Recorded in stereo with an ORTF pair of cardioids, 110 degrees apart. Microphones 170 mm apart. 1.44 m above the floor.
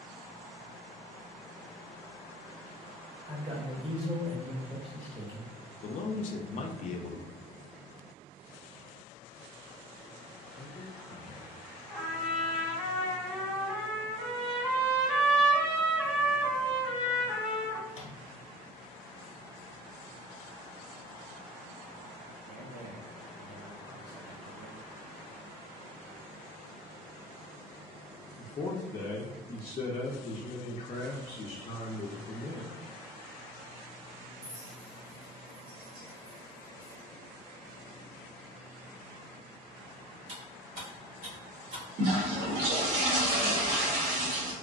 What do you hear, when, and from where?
3.2 s a man speaking: 50° right, 1.3 m; by 5.5 s 25° left, 1.1 m
5.8 s a man speaking: 45° left, 0.5 m
10.6 s a man speaking: 50° left, 0.7 m
11.9 s a trumpet: 5° left, 1.2 m
17.9 s a microwave: 45° left, 0.7 m
22.5 s a man speaking: 60° right, 0.8 m
28.4 s a man speaking: 35° left, 0.6 m
34.4 s a clink: 65° right, 1.6 m
40.3 s cutlery clinking: 70° right, 1.6 m
42.0 s a toilet flushing: 60° right, 1.2 m